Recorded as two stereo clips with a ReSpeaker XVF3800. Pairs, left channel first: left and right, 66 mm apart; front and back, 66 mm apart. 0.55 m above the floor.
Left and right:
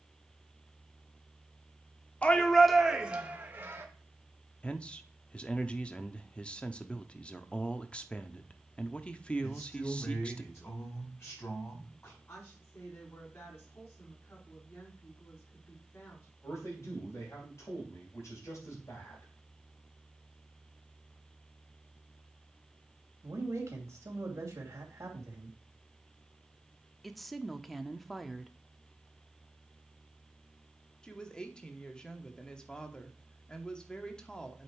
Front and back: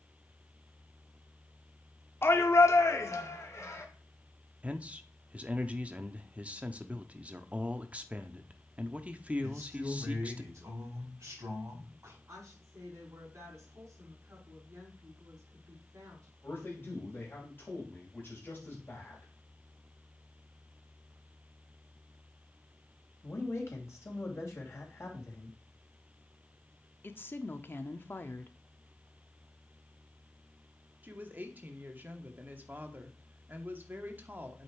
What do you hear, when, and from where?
2.2 s a shout: 30° left, 0.9 m; by 3.9 s 40° right, 1.5 m
4.6 s a man speaking: 140° left, 0.6 m
9.4 s a man speaking: 135° left, 4.5 m
12.3 s a woman speaking: 140° left, 4.5 m
16.4 s a man speaking: 50° left, 2.5 m
23.2 s a man speaking: 45° right, 2.5 m
27.0 s a woman speaking: straight ahead, 0.7 m
31.0 s a woman speaking: 155° left, 1.0 m